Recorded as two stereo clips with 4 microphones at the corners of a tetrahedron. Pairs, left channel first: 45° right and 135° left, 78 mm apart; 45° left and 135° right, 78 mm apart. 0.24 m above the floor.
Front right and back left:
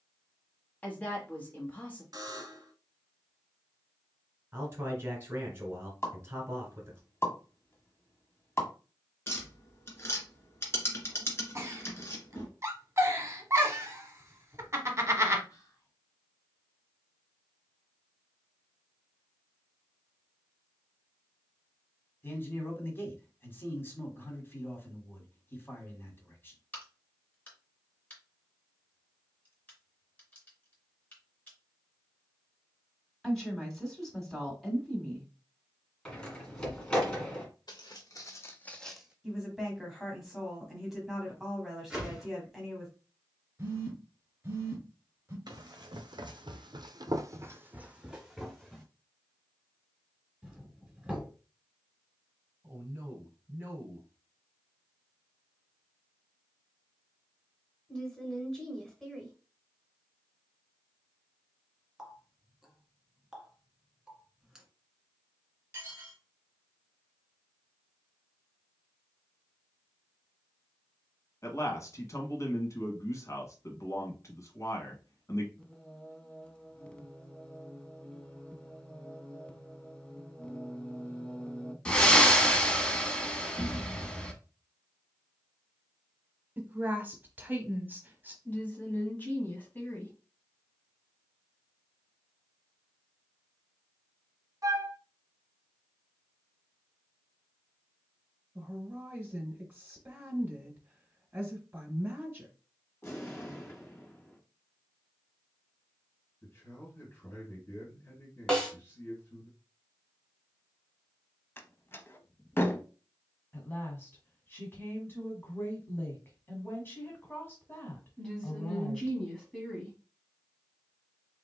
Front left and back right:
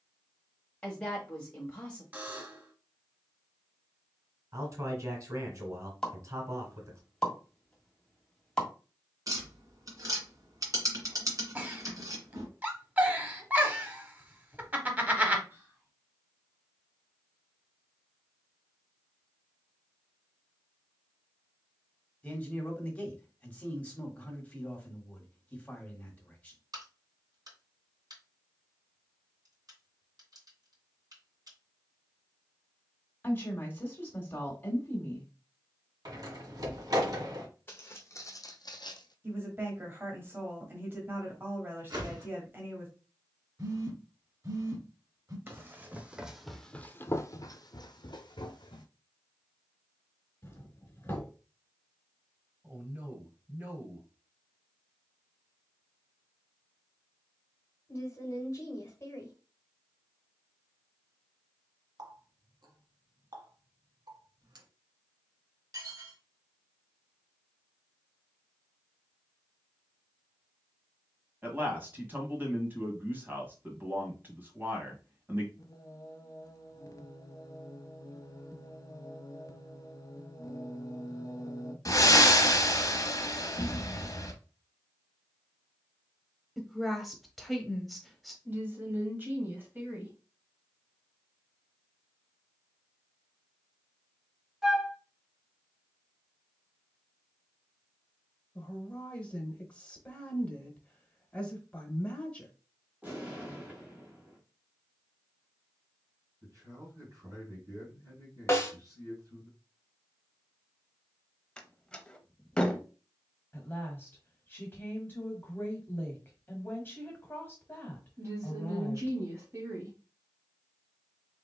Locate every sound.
0.8 s a woman speaking: 10° right, 1.2 m
2.1 s a buzzer: 160° left, 1.1 m
4.5 s a man speaking: 170° right, 2 m
6.0 s a pop: 35° right, 1.6 m
9.3 s tapping: 100° right, 1.6 m
11.6 s a giggle: 165° left, 0.9 m
15.5 s whispering: 85° right, 2 m
22.2 s a man speaking: 10° right, 1.5 m
26.7 s a crack: 110° right, 2.5 m
33.2 s a woman speaking: 40° left, 1.3 m
36.0 s a door slam: 120° right, 1.5 m
37.7 s footsteps: 15° right, 1.2 m; by 39.1 s 55° left, 0.7 m
39.2 s a woman speaking: 145° right, 1.4 m
41.9 s a whoosh: 145° right, 2 m
43.6 s a phone buzzing: 170° right, 1.7 m
45.5 s running footsteps: 165° left, 1.0 m; by 48.9 s 45° left, 1.2 m
50.4 s a doorbell: 70° left, 1.8 m
52.6 s a man speaking: 175° left, 1.6 m
57.9 s a woman speaking: 40° left, 1.6 m
62.0 s a running tap: 140° right, 1.3 m
65.7 s dishes clattering: 165° right, 2.0 m
71.4 s a man speaking: 75° right, 1.5 m
75.6 s singing: 30° left, 0.7 m
81.8 s breathing: 30° left, 0.8 m
86.6 s a woman speaking: 135° left, 1.0 m
88.5 s a woman speaking: 90° right, 1.5 m
94.6 s a flute: 145° left, 1.0 m
98.5 s a woman speaking: 100° left, 1.1 m
103.0 s an explosion: 80° right, 1.9 m
106.4 s a man speaking: 110° right, 2.5 m
108.5 s a snare drum: 30° left, 1.7 m
111.6 s a door slam: 20° right, 0.7 m
113.5 s a woman speaking: straight ahead, 1.5 m
118.2 s a woman speaking: 120° right, 1.4 m